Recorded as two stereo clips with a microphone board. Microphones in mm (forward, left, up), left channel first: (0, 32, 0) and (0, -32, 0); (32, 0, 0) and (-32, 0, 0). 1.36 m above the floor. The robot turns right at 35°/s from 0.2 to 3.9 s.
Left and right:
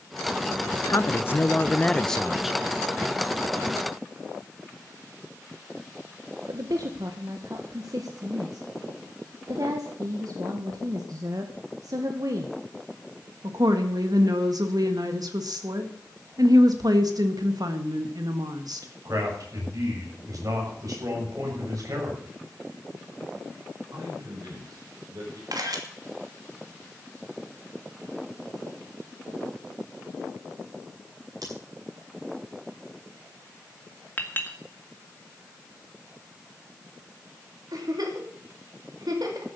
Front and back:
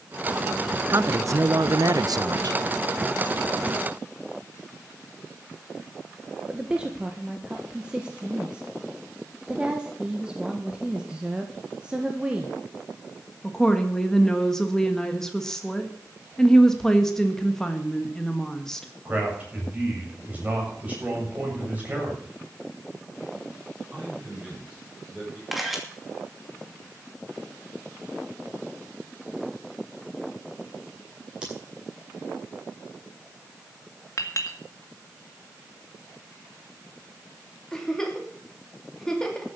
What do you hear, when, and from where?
0.9 s a man speaking: 130° left, 0.7 m; by 2.6 s 170° right, 0.7 m
6.5 s a woman speaking: 105° right, 1.4 m
13.4 s a woman speaking: 85° right, 1.5 m
19.1 s a man speaking: 115° right, 7 m
23.9 s a man speaking: 110° right, 8 m
25.5 s a camera shutter: 95° right, 2.5 m
31.4 s scissors: 105° right, 7 m
34.2 s a clink: 35° left, 1.8 m
37.7 s a giggle: 85° right, 2.5 m